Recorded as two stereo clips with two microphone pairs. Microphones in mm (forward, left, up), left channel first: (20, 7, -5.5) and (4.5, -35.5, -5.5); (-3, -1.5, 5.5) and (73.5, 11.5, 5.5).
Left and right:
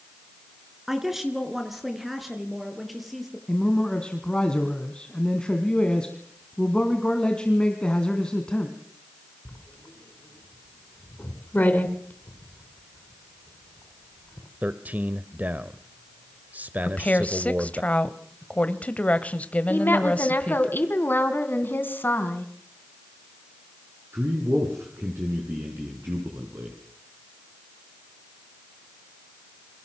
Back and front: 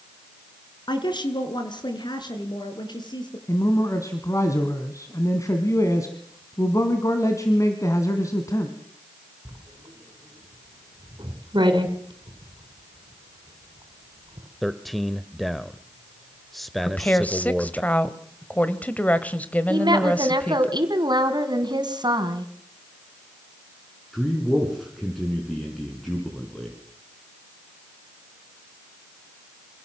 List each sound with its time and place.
0.9 s a woman speaking: 165° left, 4.5 m; by 3.4 s 160° left, 7.5 m
3.5 s a man speaking: 140° left, 3 m
9.4 s writing: 20° left, 4.5 m
14.6 s a man speaking: 80° right, 1.1 m
16.8 s a woman speaking: 120° left, 1.9 m
19.7 s a woman speaking: 30° left, 4 m
24.1 s a man speaking: 80° right, 5 m